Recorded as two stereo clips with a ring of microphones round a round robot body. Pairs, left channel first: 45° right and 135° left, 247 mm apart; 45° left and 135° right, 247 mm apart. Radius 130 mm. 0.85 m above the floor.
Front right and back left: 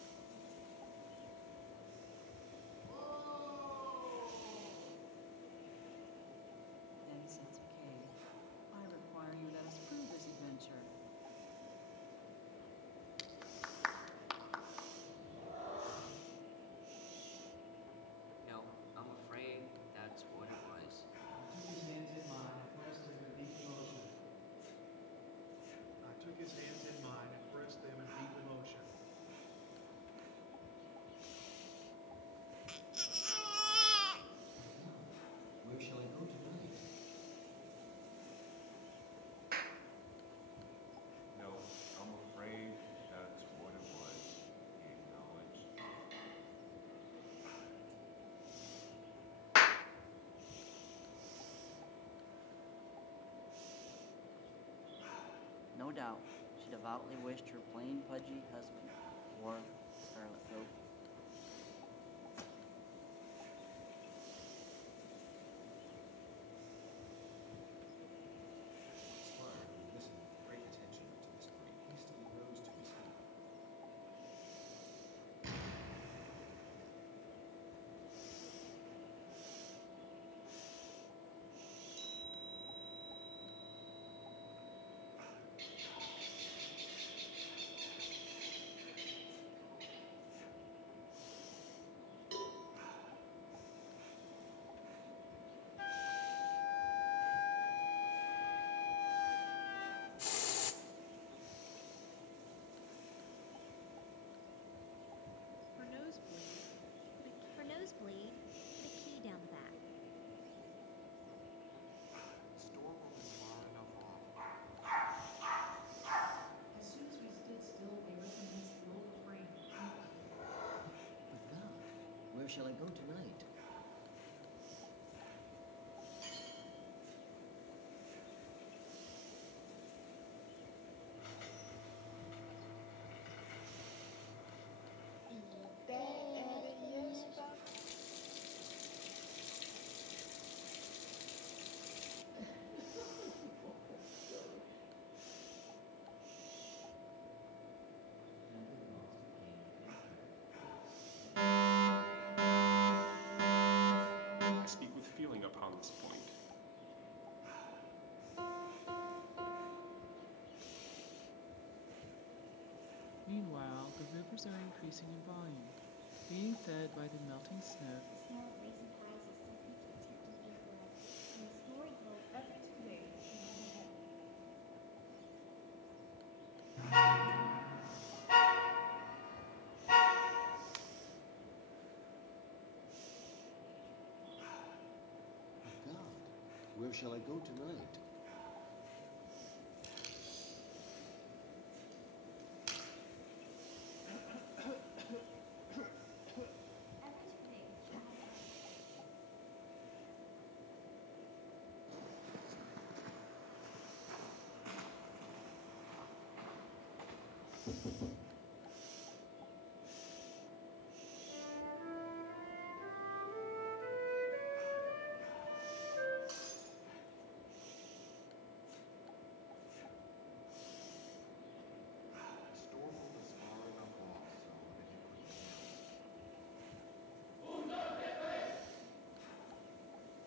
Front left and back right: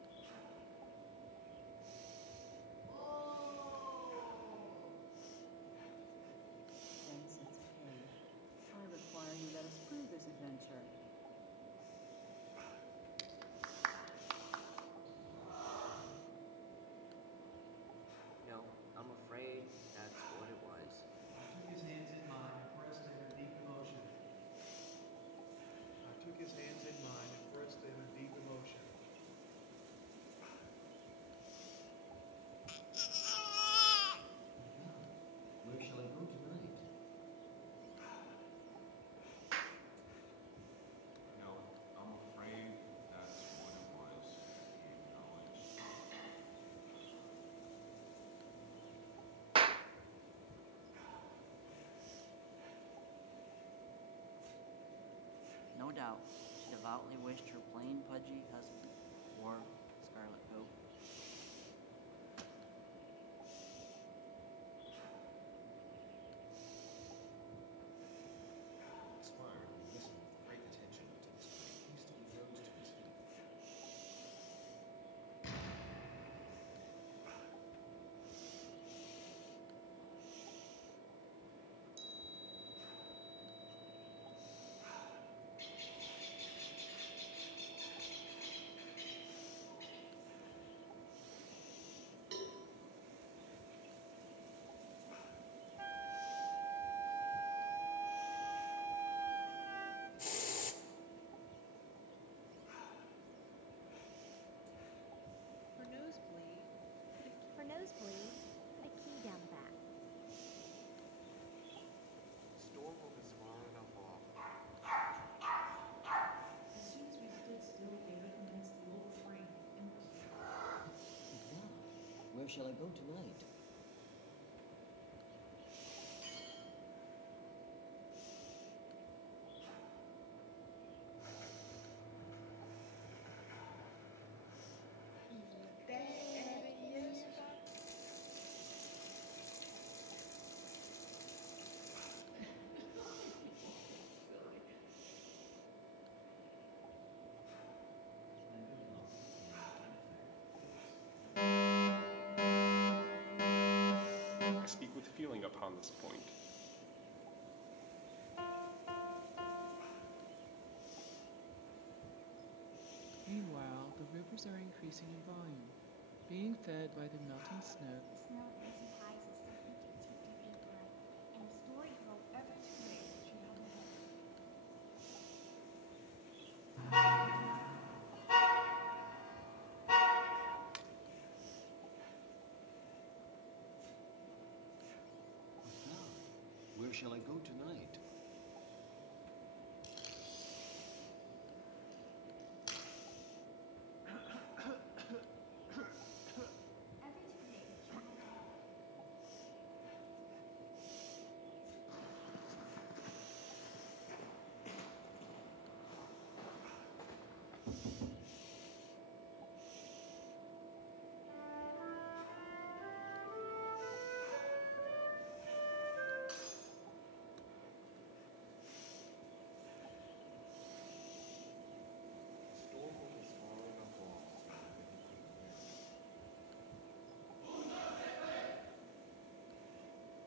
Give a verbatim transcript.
Vincent's Cave. Further climbing let us prove this adventure. No, I'm afraid that's what it was. I took his hands in mine and pressed them a deep emotion. I took his hands in mine and pressed them in deep emotion. Where shall I go tonight? No, I'm afraid that's what it was, he acknowledged. No doubt, she devoutly wished her plain, pudgy husband wore a scarlet coat. The squire, who listened with great attention to this plea, hastily rose to his feet. Her nose bleed. Put a, her nose bleed. Put a key down the back. The storm will be long enough off. As soon as we stood still, the air commenced a little frame. But now, where shall I go tonight? Speak with feeling upon this point. Meanwhile, the rivers are increasing in volume, being fed by the melting snow. The snow risen high as seventy to fifty feet high, and the story held every two days it should come down. Where shall I go tonight? Every two days,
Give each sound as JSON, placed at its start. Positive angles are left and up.
{"t": 2.8, "sound": "a shout", "azimuth_deg": 155, "distance_m": 9.0}
{"t": 7.1, "sound": "a woman speaking", "azimuth_deg": -35, "distance_m": 1.8}
{"t": 13.2, "sound": "a clap", "azimuth_deg": -135, "distance_m": 1.7}
{"t": 15.1, "sound": "a cat meowing", "azimuth_deg": -160, "distance_m": 4.5}
{"t": 18.4, "sound": "a man speaking", "azimuth_deg": -55, "distance_m": 2.5}
{"t": 21.3, "sound": "a man speaking", "azimuth_deg": -155, "distance_m": 8.0}
{"t": 26.0, "sound": "a man speaking", "azimuth_deg": 100, "distance_m": 3.5}
{"t": 32.7, "sound": "a baby crying", "azimuth_deg": 45, "distance_m": 0.8}
{"t": 34.6, "sound": "a man speaking", "azimuth_deg": 130, "distance_m": 8.5}
{"t": 39.5, "sound": "a clap", "azimuth_deg": -170, "distance_m": 1.2}
{"t": 41.3, "sound": "a man speaking", "azimuth_deg": 35, "distance_m": 5.5}
{"t": 45.8, "sound": "dishes clattering", "azimuth_deg": 145, "distance_m": 9.0}
{"t": 49.5, "sound": "a clap", "azimuth_deg": -65, "distance_m": 0.6}
{"t": 55.7, "sound": "a man speaking", "azimuth_deg": -135, "distance_m": 0.9}
{"t": 62.4, "sound": "a pop", "azimuth_deg": -125, "distance_m": 2.0}
{"t": 69.2, "sound": "a man speaking", "azimuth_deg": 180, "distance_m": 4.0}
{"t": 75.4, "sound": "an explosion", "azimuth_deg": 90, "distance_m": 6.0}
{"t": 81.6, "sound": "a chime", "azimuth_deg": 155, "distance_m": 5.0}
{"t": 85.6, "sound": "a bird", "azimuth_deg": 125, "distance_m": 8.5}
{"t": 92.3, "sound": "a cowbell", "azimuth_deg": 175, "distance_m": 4.5}
{"t": 95.8, "sound": "a flute", "azimuth_deg": -60, "distance_m": 1.0}
{"t": 100.2, "sound": "a hiss", "azimuth_deg": -15, "distance_m": 1.8}
{"t": 105.8, "sound": "a woman speaking", "azimuth_deg": -5, "distance_m": 1.8}
{"t": 107.6, "sound": "a woman speaking", "azimuth_deg": -60, "distance_m": 1.1}
{"t": 112.5, "sound": "a man speaking", "azimuth_deg": -40, "distance_m": 3.0}
{"t": 114.4, "sound": "a dog barking", "azimuth_deg": 135, "distance_m": 9.5}
{"t": 116.7, "sound": "a woman speaking", "azimuth_deg": 160, "distance_m": 7.5}
{"t": 120.0, "sound": "a cat meowing", "azimuth_deg": -110, "distance_m": 0.8}
{"t": 121.3, "sound": "a man speaking", "azimuth_deg": 110, "distance_m": 1.4}
{"t": 126.2, "sound": "dishes clattering", "azimuth_deg": 140, "distance_m": 6.5}
{"t": 131.2, "sound": "a squeak", "azimuth_deg": -35, "distance_m": 1.2}
{"t": 135.3, "sound": "singing", "azimuth_deg": 20, "distance_m": 1.0}
{"t": 137.7, "sound": "a running tap", "azimuth_deg": -35, "distance_m": 1.4}
{"t": 142.3, "sound": "a giggle", "azimuth_deg": -150, "distance_m": 9.5}
{"t": 148.5, "sound": "a man speaking", "azimuth_deg": -175, "distance_m": 8.0}
{"t": 151.4, "sound": "a fire alarm", "azimuth_deg": 100, "distance_m": 3.5}
{"t": 154.6, "sound": "a man speaking", "azimuth_deg": 140, "distance_m": 1.8}
{"t": 158.4, "sound": "a piano", "azimuth_deg": 60, "distance_m": 1.3}
{"t": 163.3, "sound": "a woman speaking", "azimuth_deg": -85, "distance_m": 0.9}
{"t": 168.1, "sound": "a woman speaking", "azimuth_deg": -160, "distance_m": 1.5}
{"t": 172.3, "sound": "a woman speaking", "azimuth_deg": -125, "distance_m": 4.5}
{"t": 176.8, "sound": "a car horn", "azimuth_deg": 10, "distance_m": 3.5}
{"t": 180.8, "sound": "a ringtone", "azimuth_deg": 140, "distance_m": 1.4}
{"t": 185.6, "sound": "a man speaking", "azimuth_deg": -120, "distance_m": 1.6}
{"t": 189.8, "sound": "tape being pulled", "azimuth_deg": 120, "distance_m": 7.5}
{"t": 194.1, "sound": "a cough", "azimuth_deg": -110, "distance_m": 1.1}
{"t": 197.0, "sound": "a woman speaking", "azimuth_deg": 130, "distance_m": 7.0}
{"t": 201.9, "sound": "footsteps", "azimuth_deg": 70, "distance_m": 2.0}
{"t": 207.7, "sound": "knocking", "azimuth_deg": -125, "distance_m": 1.1}
{"t": 211.2, "sound": "a flute", "azimuth_deg": -170, "distance_m": 4.5}
{"t": 216.3, "sound": "breaking glass", "azimuth_deg": 140, "distance_m": 7.5}
{"t": 222.5, "sound": "a man speaking", "azimuth_deg": -75, "distance_m": 2.5}
{"t": 227.4, "sound": "a shout", "azimuth_deg": -130, "distance_m": 2.0}